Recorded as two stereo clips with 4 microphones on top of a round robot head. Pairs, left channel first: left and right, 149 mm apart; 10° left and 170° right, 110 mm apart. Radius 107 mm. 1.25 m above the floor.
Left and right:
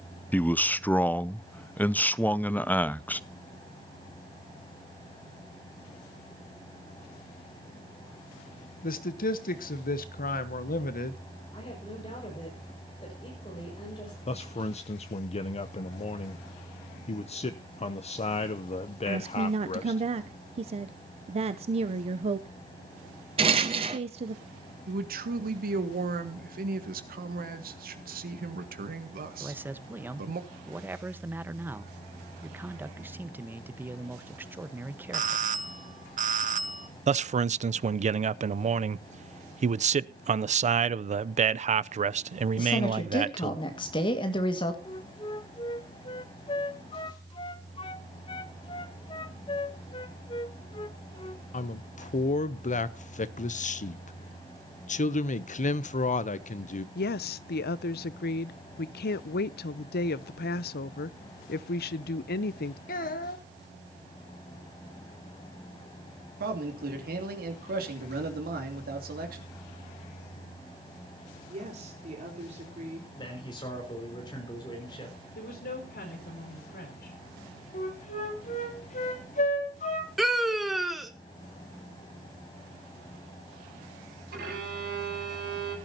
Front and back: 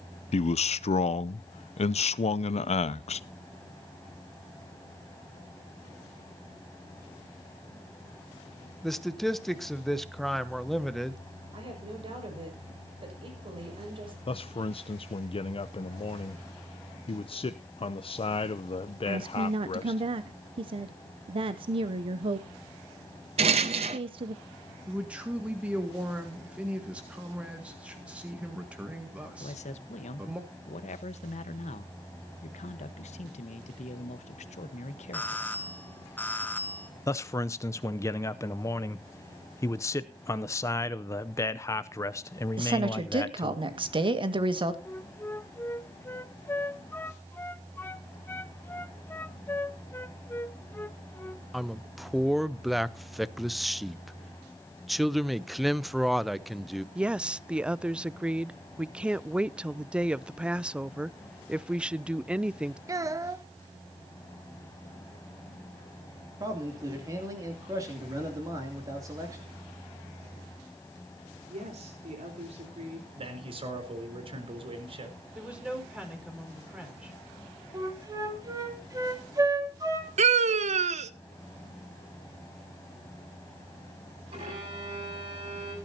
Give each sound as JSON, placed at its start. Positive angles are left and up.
{"t": 0.3, "sound": "a man speaking", "azimuth_deg": 10, "distance_m": 0.6}
{"t": 8.8, "sound": "a man speaking", "azimuth_deg": 95, "distance_m": 1.4}
{"t": 11.5, "sound": "a woman speaking", "azimuth_deg": 155, "distance_m": 6.0}
{"t": 14.3, "sound": "a man speaking", "azimuth_deg": 45, "distance_m": 0.7}
{"t": 19.1, "sound": "a woman speaking", "azimuth_deg": -135, "distance_m": 0.6}
{"t": 23.4, "sound": "a rattle", "azimuth_deg": -145, "distance_m": 0.5}
{"t": 24.9, "sound": "a man speaking", "azimuth_deg": -90, "distance_m": 1.9}
{"t": 29.4, "sound": "a man speaking", "azimuth_deg": -15, "distance_m": 1.2}
{"t": 35.1, "sound": "a doorbell", "azimuth_deg": -65, "distance_m": 1.2}
{"t": 37.1, "sound": "a man speaking", "azimuth_deg": -55, "distance_m": 0.6}
{"t": 42.6, "sound": "a woman speaking", "azimuth_deg": 150, "distance_m": 1.8}
{"t": 44.9, "sound": "a flute", "azimuth_deg": 65, "distance_m": 0.5}
{"t": 51.5, "sound": "a woman speaking", "azimuth_deg": 100, "distance_m": 0.8}
{"t": 57.0, "sound": "a woman speaking", "azimuth_deg": 105, "distance_m": 0.5}
{"t": 62.9, "sound": "a child speaking", "azimuth_deg": 130, "distance_m": 1.2}
{"t": 66.4, "sound": "a man speaking", "azimuth_deg": -105, "distance_m": 2.5}
{"t": 71.5, "sound": "a woman speaking", "azimuth_deg": -140, "distance_m": 4.0}
{"t": 73.2, "sound": "a man speaking", "azimuth_deg": 155, "distance_m": 4.0}
{"t": 75.3, "sound": "a woman speaking", "azimuth_deg": 110, "distance_m": 5.0}
{"t": 77.7, "sound": "a flute", "azimuth_deg": 130, "distance_m": 3.0}
{"t": 80.2, "sound": "a scream", "azimuth_deg": 180, "distance_m": 1.1}
{"t": 84.3, "sound": "a violin", "azimuth_deg": -120, "distance_m": 6.5}